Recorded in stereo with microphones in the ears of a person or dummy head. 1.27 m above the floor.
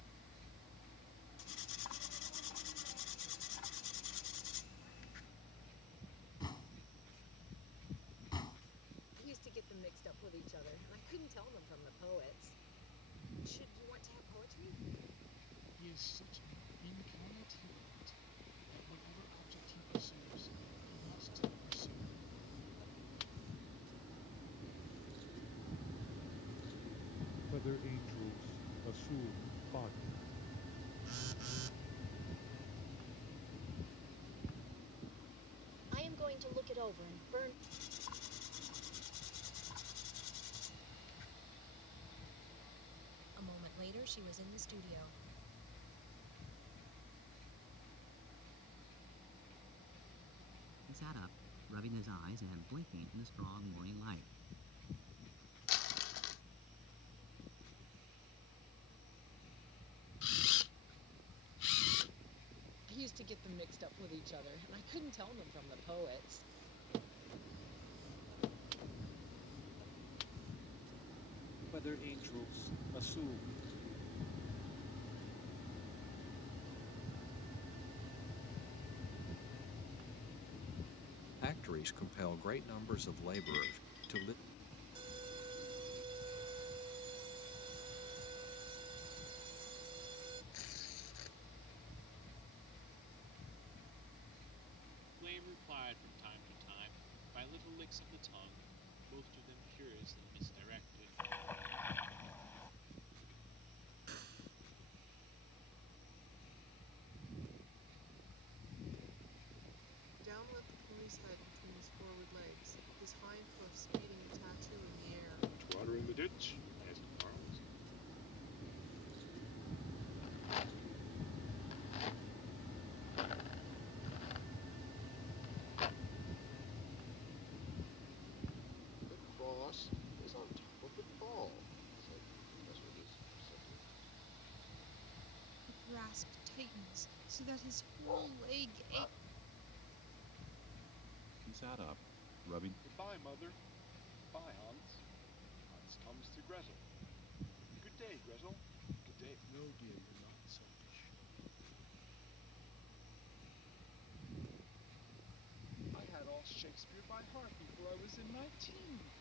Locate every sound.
1.4 s cutlery clinking: 65° left (ahead or behind)
6.4 s knocking: 20° left (ahead or behind)
9.2 s a woman speaking: 85° left
15.8 s a man speaking: 50° left (ahead or behind)
27.5 s a man speaking: 35° left (ahead or behind)
31.1 s a phone buzzing: 80° right
35.9 s a woman speaking: 40° right (ahead or behind)
37.6 s cutlery clinking: 80° left
43.4 s a woman speaking: 85° right
50.9 s a man speaking: 90° right
55.7 s crumpling: 75° left (ahead or behind)
60.2 s a camera shutter: 55° left (ahead or behind)
62.9 s a woman speaking: 25° right (ahead or behind)
71.7 s a man speaking: 15° left (ahead or behind)
81.4 s a man speaking: 55° left (ahead or behind)
83.3 s a clink: 60° left (ahead or behind)
85.0 s an alarm: 25° right (ahead or behind)
90.5 s tearing paper: 75° left (ahead or behind)
95.2 s a man speaking: 45° right (ahead or behind)
101.2 s a splash: 10° left (ahead or behind)
104.1 s a gunshot: 55° right (ahead or behind)
110.2 s a woman speaking: 75° right (ahead or behind)
115.5 s a man speaking: 60° left (ahead or behind)
120.2 s a rattle: 35° left (ahead or behind)
129.1 s a man speaking: 35° left (ahead or behind)
135.7 s a woman speaking: 80° right
138.1 s a dog barking: 55° left (ahead or behind)
141.5 s a man speaking: 35° right (ahead or behind)
142.8 s a man speaking: 5° left (ahead or behind)
149.5 s a man speaking: 65° left (ahead or behind)
155.9 s a woman speaking: 45° left (ahead or behind)